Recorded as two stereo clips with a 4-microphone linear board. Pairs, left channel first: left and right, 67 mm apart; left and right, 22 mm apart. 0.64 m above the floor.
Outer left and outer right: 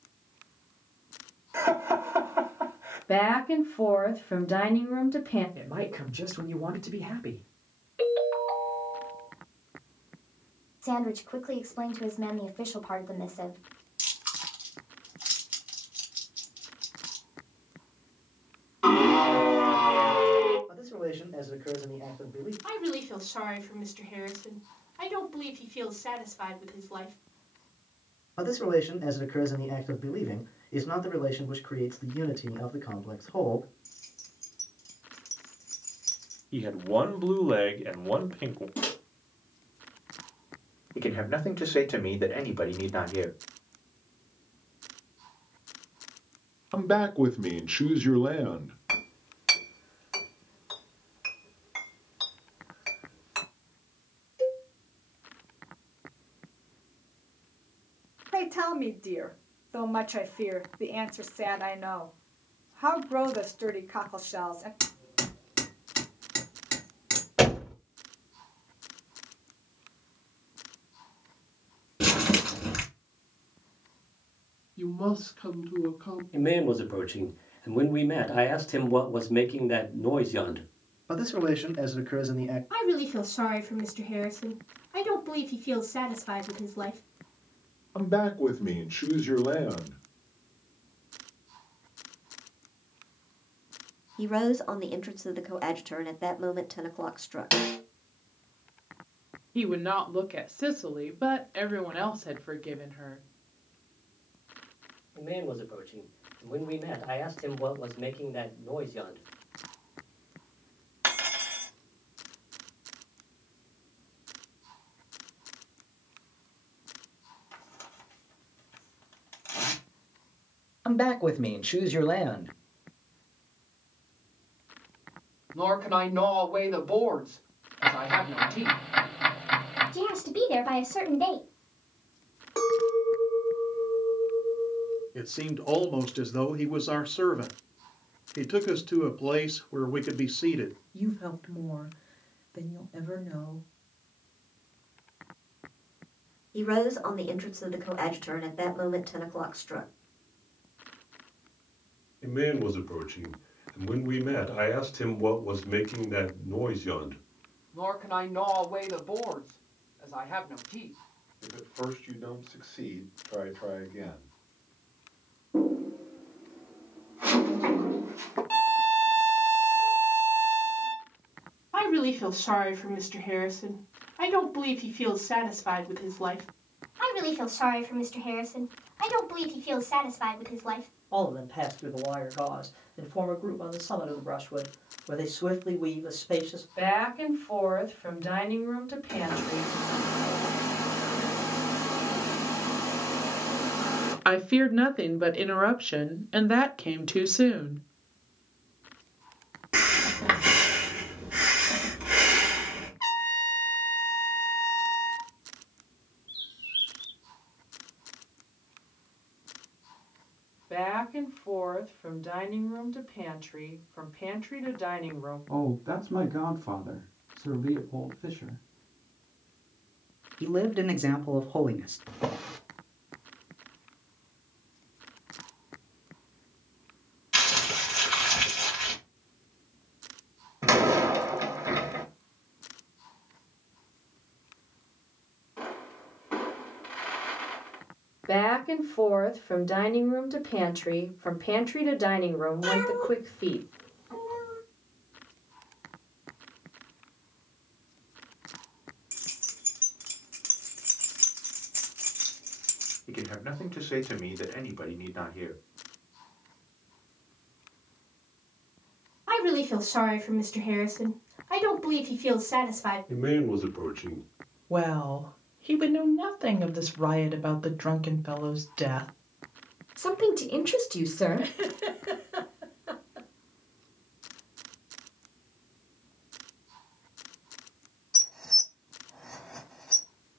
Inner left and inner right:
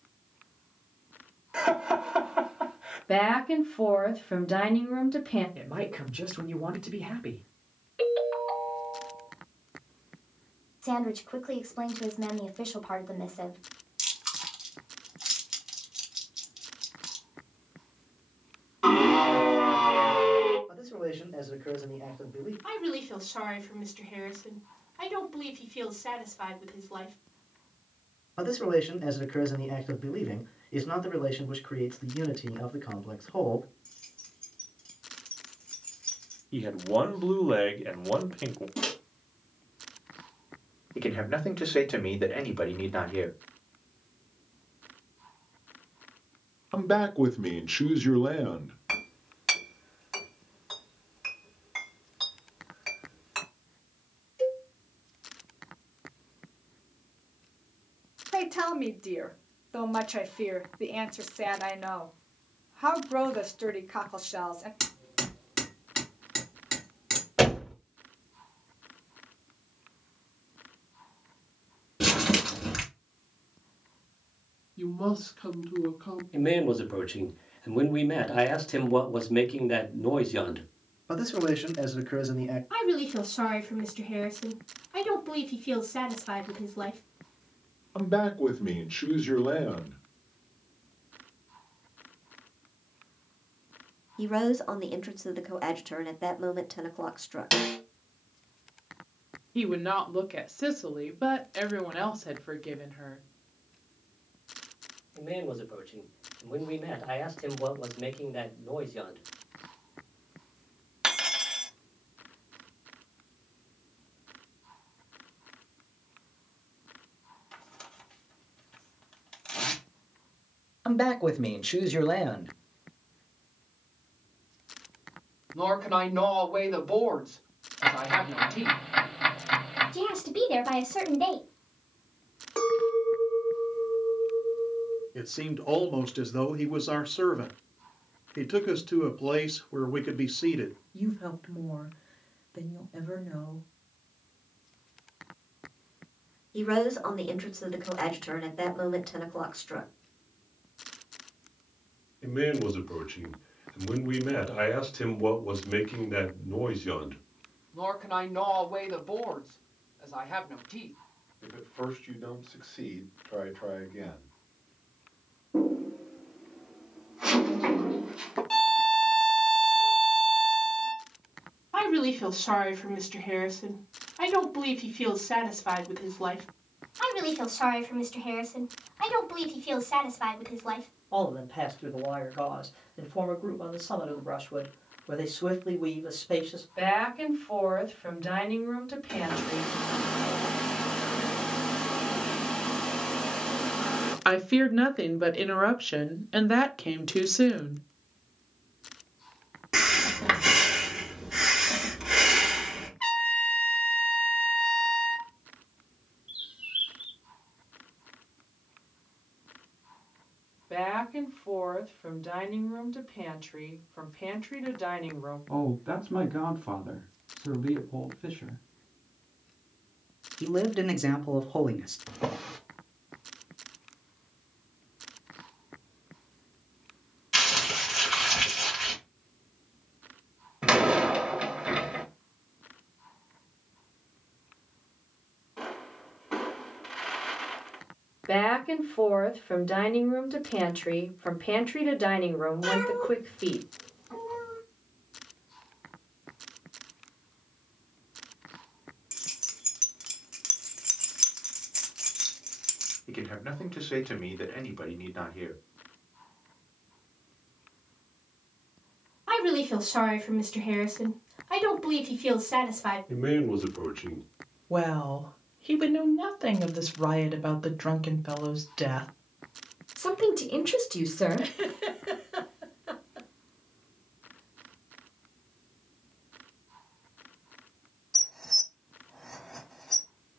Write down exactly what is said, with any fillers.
Back and forth from dining room to pantry. It might come just when you want it to be happy. Sandwich quickly explained to his man the official part of the missive. About this relation as it occurs in the act of belief. I really feel sorry for Mister Harrison. I don't believe he feels satisfied with his life. About this relation as it occurs in the act of believing is not the relation which creates the unity of the complex whole. He had one blue leg and one pink one. He can have nothing to say to me that anybody need not hear. Come back with me and choose your land. Pray tell me, dear, though much I fear, the answer sad I know. How grow the sturdy cockle shells and... You must come to a comp. A man was approaching, and when we met, I asked him what was making that noise yonder. About this relation as it occurs in the act... I really feel sorry for Mister Harrison. I don't believe he feels satisfied with his life. Come back with me and choose your land. He rose on the entrance of the coadjutor, and at that moment ten o'clock struck. He would not look at Cicely, but everyone else had forgiven her. A man was approaching, and when we met, I asked him what was making that noise yonder. Come back with me and choose your land. Nor can I gnaw away the boards, as I have no teeth. She has to be there by a certain date. It seemed almost as though he was our servant. He took us to a place where we could be seated. You've helped more than you'll ever know. He rose on the entrance of the coadjutor, and at that moment ten o'clock struck. A man was approaching, and when we met, I asked him what was making that noise yonder. Nor can I gnaw away the boards, as I have no teeth. If at first you don't succeed, try, try again. I really feel sorry for Mister Harrison. I don't believe he feels satisfied with his life. I really feel sorry for Mister Harrison. I don't believe he feels satisfied with his life. All of them pass through the wire gauze and form a group on the summit of the brushwood, where they swiftly weave a spacious... Back and forth from dining room to pantry. I feared nothing but interruption, and that came too soon. Back and forth from dining room to pantry, from pantry to dining room. Oh, that's my godfather, Sir Leopold Fisher. He lived an example of holiness. Back and forth from dining room to pantry, from pantry to dining room went the quick feet. He can have nothing to say to me that anybody need not hear. I really feel sorry for Mister Harrison. I don't believe he feels satisfied. A man was approaching. Well... he would know nothing of this riot about the drunken fellow's death. Something to interest you, sir.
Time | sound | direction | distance
1.5 | laughter | 40° right (ahead or behind) | 0.9 m
3.1 | a woman speaking | 35° left (ahead or behind) | 0.9 m
5.5 | a man speaking | 50° right (ahead or behind) | 0.8 m
8.0 | a ringtone | 25° left (ahead or behind) | 2.5 m
10.8 | a woman speaking | 35° left (ahead or behind) | 2.5 m
14.0 | chewing | 20° right (ahead or behind) | 1.5 m
18.8 | a scream | 10° left (ahead or behind) | 3 m
20.7 | a man speaking | 10° right (ahead or behind) | 1.9 m
22.6 | a woman speaking | 5° left (ahead or behind) | 2.5 m
28.4 | a man speaking | 50° left (ahead or behind) | 1.3 m
33.9 | keys jangling | 55° left (ahead or behind) | 1.1 m
36.5 | a man speaking | 15° right (ahead or behind) | 0.8 m
38.8 | a microwave | 30° left (ahead or behind) | 0.8 m
41.0 | a man speaking | 40° left (ahead or behind) | 1.4 m
46.7 | a man speaking | 15° right (ahead or behind) | 0.5 m
48.9 | a clink | 5° left (ahead or behind) | 2 m
54.4 | a cowbell | 50° left (ahead or behind) | 2.0 m
58.3 | a woman speaking | 35° right (ahead or behind) | 0.8 m
64.8 | hammering | 15° left (ahead or behind) | 2.5 m
67.4 | a door slam | centre (ahead or behind) | 1.0 m
72.0 | crumpling | 5° right (ahead or behind) | 2.5 m
74.8 | a woman speaking | 15° left (ahead or behind) | 1.3 m
76.3 | a man speaking | 35° left (ahead or behind) | 1.0 m
81.1 | a man speaking | 15° right (ahead or behind) | 1.0 m
82.7 | a woman speaking | 40° left (ahead or behind) | 3 m
88.0 | a man speaking | 40° left (ahead or behind) | 1.3 m
94.2 | a woman speaking | 5° left (ahead or behind) | 0.5 m
97.5 | a snare drum | 25° left (ahead or behind) | 1.4 m
99.5 | a woman speaking | 20° right (ahead or behind) | 0.6 m
105.2 | a man speaking | 35° left (ahead or behind) | 2.5 m
111.0 | cutlery clinking | 40° right (ahead or behind) | 0.5 m
117.5 | tearing paper | 35° left (ahead or behind) | 0.9 m
120.8 | a man speaking | 15° left (ahead or behind) | 0.7 m
125.5 | a woman speaking | 15° right (ahead or behind) | 2 m
127.8 | ticking | 5° left (ahead or behind) | 0.7 m
129.9 | a woman speaking | 20° left (ahead or behind) | 2.0 m
132.6 | a clink | 60° left (ahead or behind) | 0.9 m
135.2 | a man speaking | 15° left (ahead or behind) | 0.6 m
140.9 | a woman speaking | 5° left (ahead or behind) | 1.3 m
146.5 | a woman speaking | 25° left (ahead or behind) | 2.5 m
152.2 | a man speaking | 45° left (ahead or behind) | 1.9 m
157.7 | a woman speaking | 25° left (ahead or behind) | 1.7 m
161.4 | a man speaking | 5° right (ahead or behind) | 2.5 m
165.5 | footsteps | 10° right (ahead or behind) | 3 m
168.5 | a violin | 30° left (ahead or behind) | 1.0 m
171.7 | a woman speaking | 30° left (ahead or behind) | 1.5 m
177.0 | a woman speaking | 20° left (ahead or behind) | 3 m
181.1 | a man speaking | 5° right (ahead or behind) | 1.4 m
186.8 | a woman speaking | 35° left (ahead or behind) | 3 m
189.1 | a hair dryer | 50° left (ahead or behind) | 1.4 m
194.2 | a woman speaking | 15° right (ahead or behind) | 0.5 m
199.7 | breathing | 15° right (ahead or behind) | 1.6 m
203.0 | a trumpet | 65° left (ahead or behind) | 1.1 m
206.3 | a bird | 75° right (ahead or behind) | 0.9 m
210.7 | a woman speaking | 10° left (ahead or behind) | 2.5 m
215.5 | a man speaking | 60° right (ahead or behind) | 1.5 m
220.4 | a man speaking | 25° right (ahead or behind) | 0.8 m
222.1 | a drawer | centre (ahead or behind) | 0.7 m
227.3 | crumpling | 5° left (ahead or behind) | 2.5 m
230.6 | a door slam | 50° right (ahead or behind) | 0.8 m
235.6 | a pop | 20° left (ahead or behind) | 3 m
238.3 | a woman speaking | 60° left (ahead or behind) | 1.2 m
242.6 | a cat meowing | 5° right (ahead or behind) | 2.5 m
249.1 | keys jangling | 35° right (ahead or behind) | 0.7 m
253.1 | a man speaking | 30° left (ahead or behind) | 1.6 m
259.3 | a woman speaking | 40° right (ahead or behind) | 1.5 m
263.1 | a man speaking | 20° left (ahead or behind) | 1.5 m
264.7 | a woman speaking | 20° right (ahead or behind) | 0.9 m
270.0 | a woman speaking | 15° left (ahead or behind) | 0.9 m
271.4 | a giggle | 30° right (ahead or behind) | 1.0 m
278.1 | dishes clattering | 5° left (ahead or behind) | 0.7 m